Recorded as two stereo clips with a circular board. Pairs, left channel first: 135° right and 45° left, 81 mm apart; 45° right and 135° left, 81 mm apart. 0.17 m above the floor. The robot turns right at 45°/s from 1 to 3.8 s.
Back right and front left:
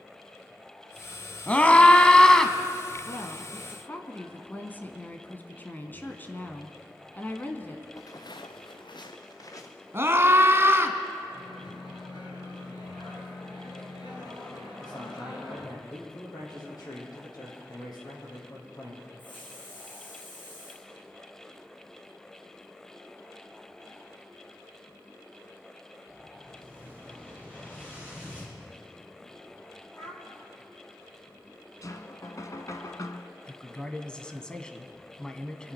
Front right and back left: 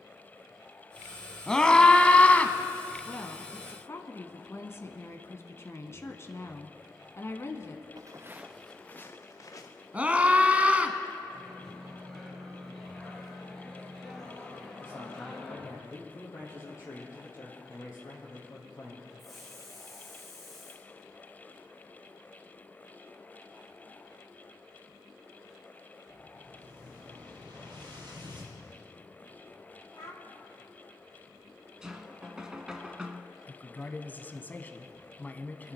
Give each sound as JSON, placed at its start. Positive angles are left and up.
{"t": 1.5, "sound": "a scream", "azimuth_deg": -110, "distance_m": 1.2}
{"t": 3.1, "sound": "a woman speaking", "azimuth_deg": -115, "distance_m": 1.3}
{"t": 8.0, "sound": "footsteps", "azimuth_deg": 180, "distance_m": 1.1}
{"t": 9.9, "sound": "a scream", "azimuth_deg": 75, "distance_m": 1.4}
{"t": 11.3, "sound": "a microwave", "azimuth_deg": -130, "distance_m": 3.0}
{"t": 14.8, "sound": "a man speaking", "azimuth_deg": -95, "distance_m": 5.0}
{"t": 19.2, "sound": "a hiss", "azimuth_deg": -135, "distance_m": 4.0}
{"t": 26.1, "sound": "an explosion", "azimuth_deg": 160, "distance_m": 5.5}
{"t": 29.9, "sound": "a child speaking", "azimuth_deg": -90, "distance_m": 6.0}
{"t": 31.8, "sound": "knocking", "azimuth_deg": -145, "distance_m": 1.0}
{"t": 33.5, "sound": "a man speaking", "azimuth_deg": -70, "distance_m": 1.0}